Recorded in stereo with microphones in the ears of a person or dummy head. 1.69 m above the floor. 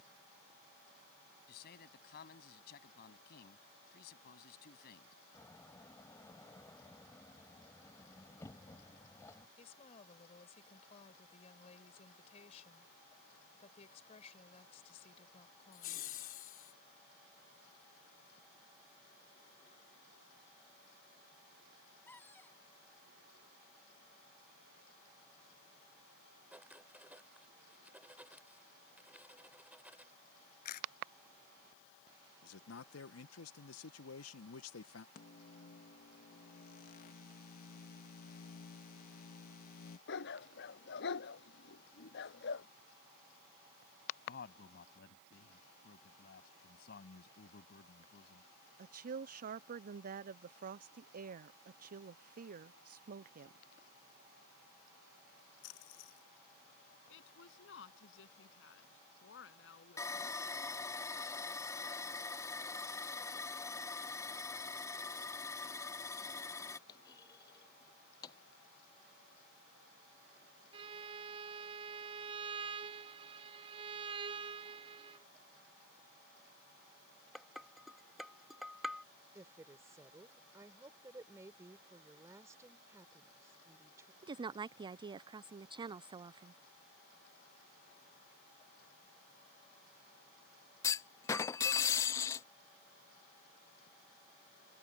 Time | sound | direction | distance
1.5 | a man speaking | 60° left (ahead or behind) | ?
5.3 | a door slam | 20° left (ahead or behind) | ?
9.6 | a woman speaking | 40° left (ahead or behind) | ?
15.7 | laughter | 45° left (ahead or behind) | ?
22.1 | a cupboard door | 10° left (ahead or behind) | ?
26.5 | writing | 10° right (ahead or behind) | ?
30.6 | a camera shutter | 50° left (ahead or behind) | ?
32.4 | a man speaking | 80° left | ?
35.1 | a microwave | 50° left (ahead or behind) | ?
40.1 | a dog barking | 70° left (ahead or behind) | ?
44.3 | a man speaking | 60° left (ahead or behind) | ?
48.8 | a woman speaking | 50° right (ahead or behind) | ?
55.6 | a splash | 90° left | ?
57.1 | a woman speaking | 75° left (ahead or behind) | ?
60.0 | sawing | 15° left (ahead or behind) | ?
66.9 | a clunk | 25° left (ahead or behind) | ?
70.7 | a violin | 30° right (ahead or behind) | ?
77.3 | dishes clattering | centre (ahead or behind) | ?
79.3 | a woman speaking | 20° right (ahead or behind) | ?
84.2 | a woman speaking | 30° right (ahead or behind) | ?
90.8 | a clunk | 20° left (ahead or behind) | ?